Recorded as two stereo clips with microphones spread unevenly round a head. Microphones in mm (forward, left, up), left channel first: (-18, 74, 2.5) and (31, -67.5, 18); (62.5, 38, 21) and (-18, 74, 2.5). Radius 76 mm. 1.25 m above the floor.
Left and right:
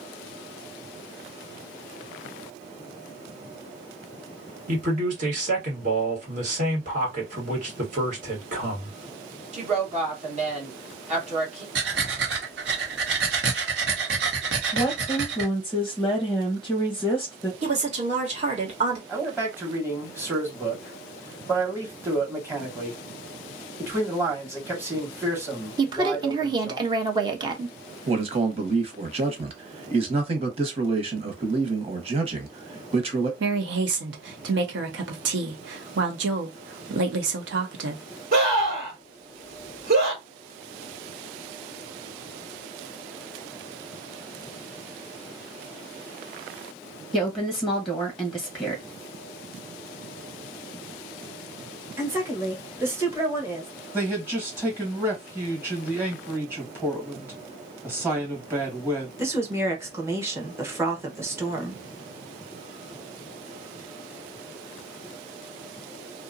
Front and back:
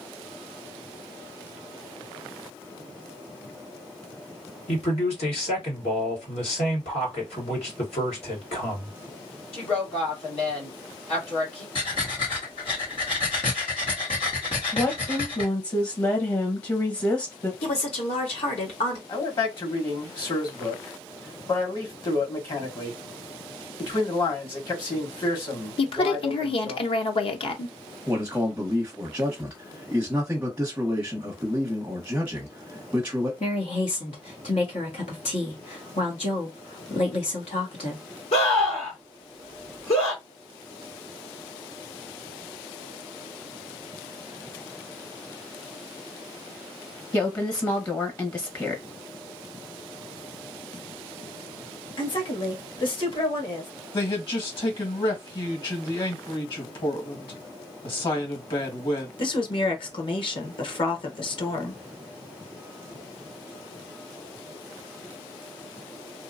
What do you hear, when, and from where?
4.7 s a man speaking: 30° right, 1.8 m
9.5 s a woman speaking: 25° right, 1.9 m
11.8 s breathing: 65° right, 1.1 m
14.7 s a woman speaking: 20° left, 1.0 m
17.6 s a woman speaking: 25° right, 1.7 m
19.1 s a man speaking: 5° left, 1.6 m
25.8 s a woman speaking: 5° right, 0.7 m
28.1 s a man speaking: 125° right, 0.9 m
33.4 s a woman speaking: 70° right, 0.9 m
38.3 s a scream: 35° right, 1.8 m
47.1 s a woman speaking: 20° left, 1.0 m
52.0 s a woman speaking: 5° left, 1.3 m
53.9 s a man speaking: 5° left, 1.7 m
59.2 s a woman speaking: 5° left, 1.0 m